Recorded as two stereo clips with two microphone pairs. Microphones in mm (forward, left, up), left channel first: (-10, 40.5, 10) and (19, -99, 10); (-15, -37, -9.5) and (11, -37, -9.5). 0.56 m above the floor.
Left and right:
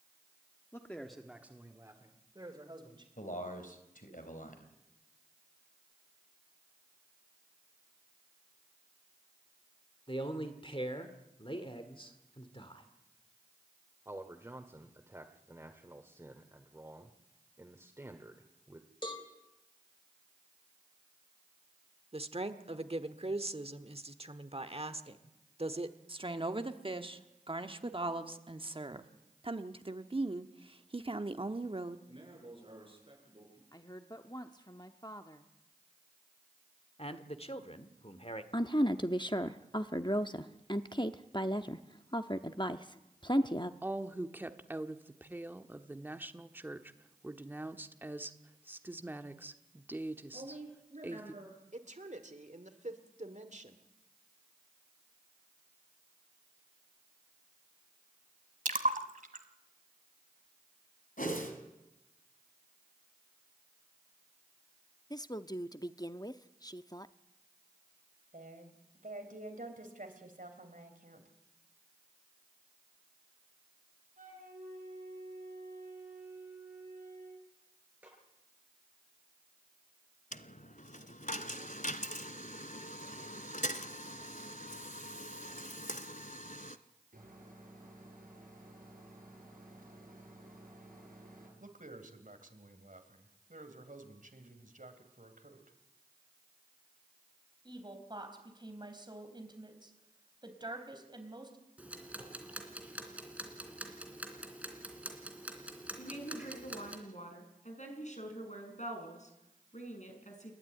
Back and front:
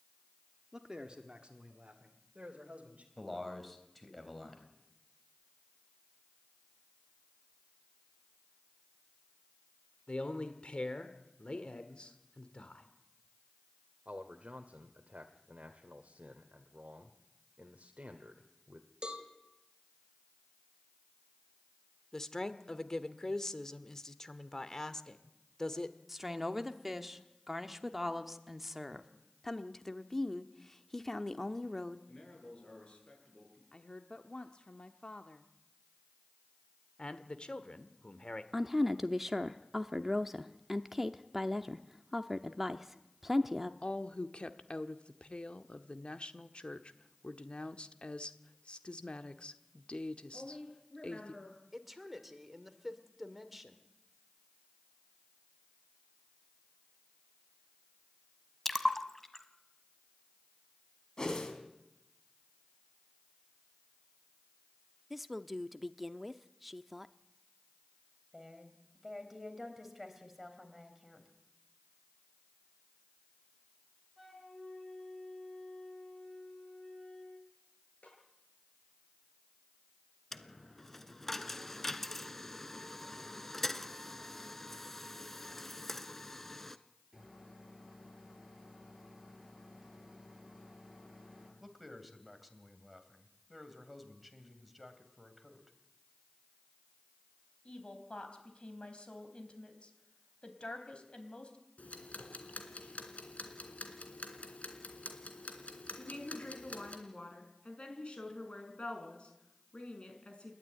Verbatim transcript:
Look there, said Maximilian, laughing. There is her husband. To Lars, to Eveline. They only pair, lay eggs, and die. Oliver Johnson attacked the national sin and wrong in The Standard with the strength of a given criticism is determined by asking, does it strain over the fish, garnish with olives, and serve? Coming to the ravine, he found the only road. Marigolds are respectable people. I heard but once from my father. And the children, whom Harry... Aunt Hannah, to be sure, offered Rosa, and Kate, by letter, offered advice. Plenty of... All who kept out of the pale of the national church were denounced as schismatics, deitists, Only remember athe- eternity in the fifth dimension. This will do to begin with, she thought. There, there, dear, don't distress yourself on my account. Look there, said Maximilian, laughing. There is her husband changing his jacket for a coat. Evil thoughts became my sole intimates, the darkest and most... He made her drink the wine and water, and then he showed her where the bell was, ringing it as if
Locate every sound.
0.7 s a man speaking: 45° left, 1.3 m; by 3.1 s 30° right, 3 m
3.2 s a man speaking: 95° left, 3.5 m
10.1 s a man speaking: 145° left, 1.8 m
14.1 s a man speaking: 10° right, 1.6 m
19.0 s a cowbell: 45° left, 2.5 m
22.1 s a woman speaking: 115° right, 1.4 m
26.1 s a woman speaking: 75° right, 1.3 m
29.4 s a woman speaking: 105° right, 1.0 m
32.1 s a man speaking: 130° right, 9 m
33.7 s a woman speaking: 155° left, 0.8 m
37.0 s a man speaking: 135° left, 1.6 m
38.5 s a woman speaking: 70° left, 0.7 m
43.8 s a woman speaking: 150° right, 1.1 m
50.3 s a woman speaking: 110° right, 8 m
51.7 s a woman speaking: 85° right, 2 m
58.6 s a splash: 100° right, 1.6 m
61.2 s a whoosh: 115° left, 3.5 m
65.1 s a woman speaking: 75° left, 0.6 m
68.3 s a woman speaking: 85° right, 3.5 m
74.2 s a flute: 100° right, 7.5 m
78.0 s a snare drum: 155° right, 8 m
80.3 s a dropped coin: 105° left, 0.8 m
87.1 s a microwave: 85° right, 9.5 m
91.6 s a man speaking: 90° right, 3 m
97.7 s a woman speaking: 135° right, 4 m
101.8 s ticking: 160° right, 3 m
106.0 s a woman speaking: 135° left, 5.5 m